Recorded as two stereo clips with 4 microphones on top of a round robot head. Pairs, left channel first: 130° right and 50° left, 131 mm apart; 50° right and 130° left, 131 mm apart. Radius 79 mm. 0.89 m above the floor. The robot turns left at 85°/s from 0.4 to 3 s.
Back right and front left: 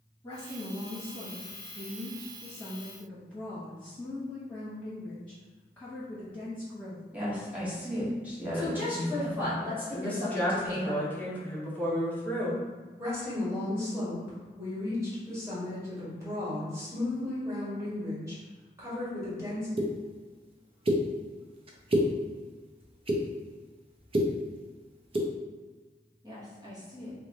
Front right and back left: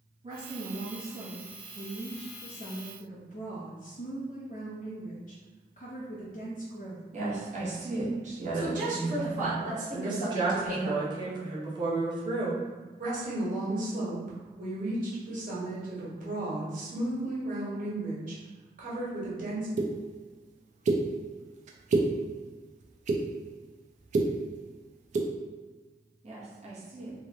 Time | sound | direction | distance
0.2 | a woman speaking | 170° left | 1.0 m
7.1 | a woman speaking | 130° left | 1.4 m
8.5 | a woman speaking | 125° left | 1.7 m
9.9 | a woman speaking | 160° left | 1.0 m
13.0 | a woman speaking | 120° left | 1.8 m
19.8 | a pop | 100° left | 0.6 m
26.2 | a woman speaking | 105° left | 1.4 m